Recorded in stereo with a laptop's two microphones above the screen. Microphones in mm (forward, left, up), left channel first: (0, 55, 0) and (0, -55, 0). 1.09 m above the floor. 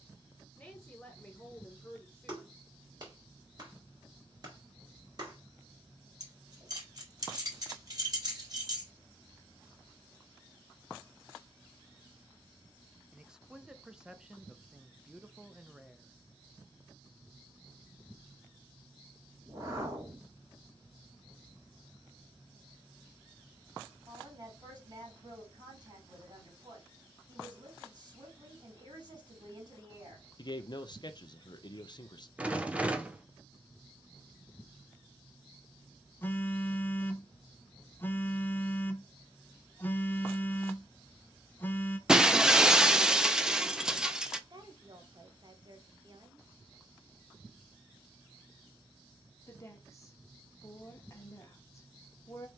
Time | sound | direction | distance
0.6 | a woman speaking | 15° left (ahead or behind) | 2.5 m
2.3 | a clap | 40° right (ahead or behind) | 1.5 m
6.2 | keys jangling | 40° right (ahead or behind) | 3 m
13.1 | a man speaking | 5° right (ahead or behind) | 0.6 m
19.4 | a whoosh | 30° right (ahead or behind) | 2.5 m
24.1 | a woman speaking | 40° right (ahead or behind) | 3.5 m
30.4 | a man speaking | 45° left (ahead or behind) | 0.5 m
32.4 | a rattle | 15° right (ahead or behind) | 0.7 m
36.2 | a phone buzzing | 20° left (ahead or behind) | 0.6 m
42.1 | breaking glass | 5° right (ahead or behind) | 0.7 m
44.5 | a woman speaking | 45° right (ahead or behind) | 0.8 m
49.5 | a woman speaking | 30° left (ahead or behind) | 1.1 m